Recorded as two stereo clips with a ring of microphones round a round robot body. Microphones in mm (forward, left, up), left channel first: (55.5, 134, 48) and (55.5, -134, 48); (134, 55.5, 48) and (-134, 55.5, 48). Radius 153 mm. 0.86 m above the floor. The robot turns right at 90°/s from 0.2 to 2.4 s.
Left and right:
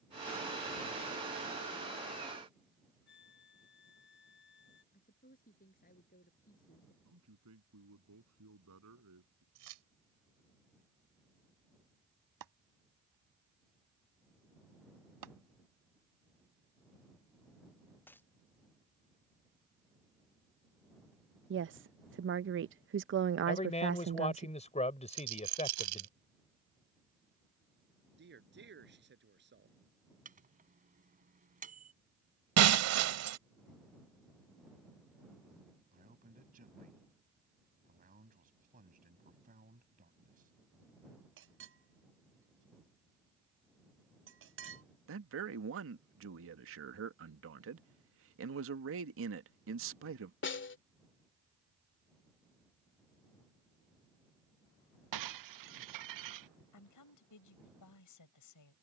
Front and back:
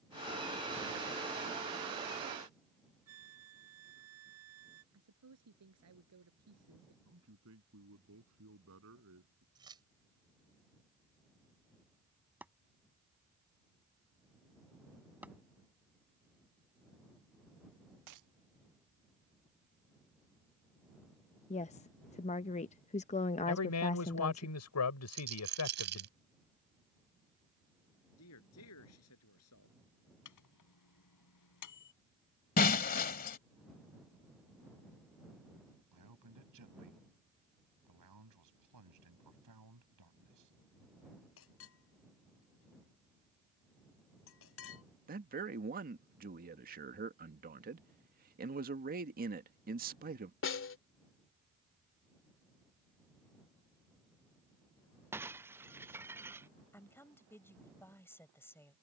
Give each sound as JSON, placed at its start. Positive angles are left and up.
{"t": 3.1, "sound": "a flute", "azimuth_deg": 145}
{"t": 4.9, "sound": "a woman speaking", "azimuth_deg": 155}
{"t": 7.0, "sound": "a man speaking", "azimuth_deg": -135}
{"t": 9.6, "sound": "keys jangling", "azimuth_deg": -105}
{"t": 12.4, "sound": "chopping", "azimuth_deg": -95}
{"t": 18.1, "sound": "a dropped coin", "azimuth_deg": 175}
{"t": 21.5, "sound": "a woman speaking", "azimuth_deg": -60}
{"t": 23.5, "sound": "a man speaking", "azimuth_deg": 25}
{"t": 25.1, "sound": "a rattle", "azimuth_deg": -125}
{"t": 28.2, "sound": "a man speaking", "azimuth_deg": -40}
{"t": 30.2, "sound": "a microwave", "azimuth_deg": -30}
{"t": 32.6, "sound": "breaking glass", "azimuth_deg": -60}
{"t": 35.9, "sound": "a man speaking", "azimuth_deg": -155}
{"t": 41.4, "sound": "a clink", "azimuth_deg": -50}
{"t": 45.1, "sound": "a man speaking", "azimuth_deg": -125}
{"t": 50.4, "sound": "a snare drum", "azimuth_deg": 45}
{"t": 55.1, "sound": "breaking glass", "azimuth_deg": -95}
{"t": 56.7, "sound": "a woman speaking", "azimuth_deg": 80}